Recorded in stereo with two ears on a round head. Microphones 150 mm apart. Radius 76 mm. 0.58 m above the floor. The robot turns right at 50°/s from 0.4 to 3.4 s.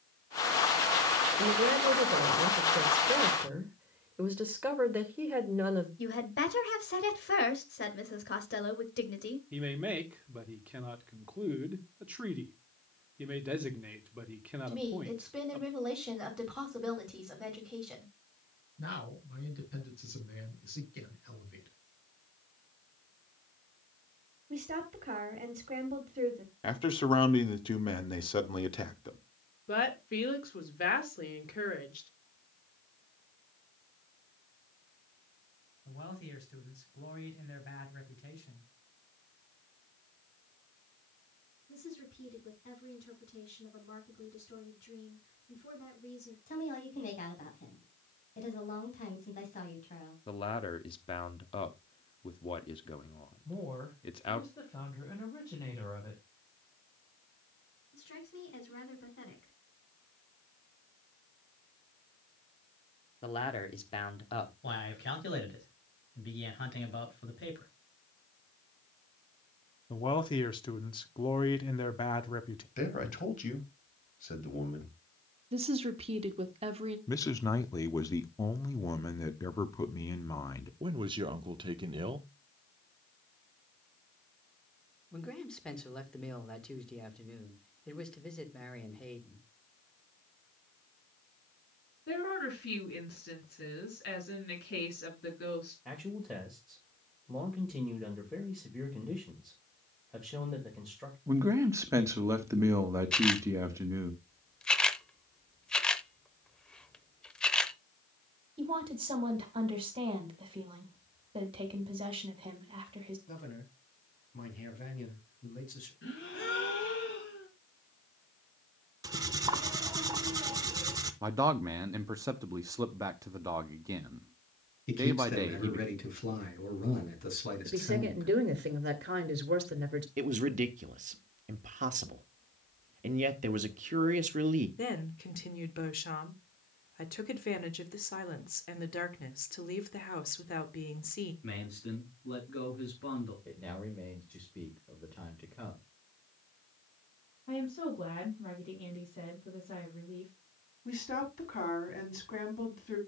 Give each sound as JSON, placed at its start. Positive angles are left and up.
{"t": 1.4, "sound": "a woman speaking", "azimuth_deg": -110, "distance_m": 1.8}
{"t": 6.0, "sound": "a woman speaking", "side_deg": 70, "distance_m": 2.0}
{"t": 9.5, "sound": "a man speaking", "side_deg": -10, "distance_m": 1.4}
{"t": 14.7, "sound": "a woman speaking", "side_deg": -5, "distance_m": 3.5}
{"t": 18.8, "sound": "a man speaking", "side_deg": 65, "distance_m": 6.0}
{"t": 24.5, "sound": "a woman speaking", "side_deg": -45, "distance_m": 1.7}
{"t": 26.6, "sound": "a man speaking", "side_deg": 30, "distance_m": 1.2}
{"t": 29.7, "sound": "a woman speaking", "side_deg": 55, "distance_m": 2.0}
{"t": 35.9, "sound": "a man speaking", "side_deg": 65, "distance_m": 4.5}
{"t": 41.7, "sound": "a woman speaking", "side_deg": 75, "distance_m": 7.0}
{"t": 46.5, "sound": "a woman speaking", "side_deg": 50, "distance_m": 4.0}
{"t": 50.3, "sound": "a man speaking", "side_deg": 30, "distance_m": 0.9}
{"t": 53.5, "sound": "a woman speaking", "side_deg": 25, "distance_m": 3.5}
{"t": 57.9, "sound": "a woman speaking", "side_deg": 75, "distance_m": 6.5}
{"t": 63.2, "sound": "a man speaking", "side_deg": 35, "distance_m": 1.4}
{"t": 64.6, "sound": "a man speaking", "side_deg": 70, "distance_m": 4.5}
{"t": 69.9, "sound": "a man speaking", "side_deg": 30, "distance_m": 1.1}
{"t": 72.8, "sound": "a man speaking", "side_deg": 50, "distance_m": 3.0}
{"t": 75.5, "sound": "a woman speaking", "side_deg": -35, "distance_m": 1.2}
{"t": 77.1, "sound": "a man speaking", "side_deg": 20, "distance_m": 0.7}
{"t": 80.8, "sound": "a man speaking", "side_deg": -30, "distance_m": 0.8}
{"t": 85.1, "sound": "a man speaking", "side_deg": 5, "distance_m": 2.0}
{"t": 92.1, "sound": "a woman speaking", "side_deg": 70, "distance_m": 5.5}
{"t": 95.8, "sound": "a man speaking", "side_deg": 0, "distance_m": 2.0}
{"t": 101.3, "sound": "a man speaking", "side_deg": -20, "distance_m": 1.4}
{"t": 103.1, "sound": "a camera shutter", "side_deg": 5, "distance_m": 0.8}
{"t": 108.6, "sound": "a woman speaking", "side_deg": -30, "distance_m": 2.0}
{"t": 113.3, "sound": "a man speaking", "side_deg": 50, "distance_m": 4.5}
{"t": 116.0, "sound": "a gasp", "side_deg": 70, "distance_m": 6.0}
{"t": 119.0, "sound": "cutlery clinking", "side_deg": -20, "distance_m": 0.8}
{"t": 121.2, "sound": "a man speaking", "side_deg": -20, "distance_m": 0.6}
{"t": 124.9, "sound": "a man speaking", "side_deg": 60, "distance_m": 5.5}
{"t": 127.7, "sound": "a woman speaking", "side_deg": -60, "distance_m": 1.3}
{"t": 130.2, "sound": "a man speaking", "side_deg": -45, "distance_m": 1.0}
{"t": 134.8, "sound": "a woman speaking", "side_deg": 55, "distance_m": 1.6}
{"t": 141.4, "sound": "a man speaking", "side_deg": 75, "distance_m": 7.0}
{"t": 143.4, "sound": "a man speaking", "side_deg": 10, "distance_m": 2.0}
{"t": 147.5, "sound": "a woman speaking", "side_deg": 50, "distance_m": 5.0}
{"t": 150.8, "sound": "a woman speaking", "side_deg": 45, "distance_m": 4.5}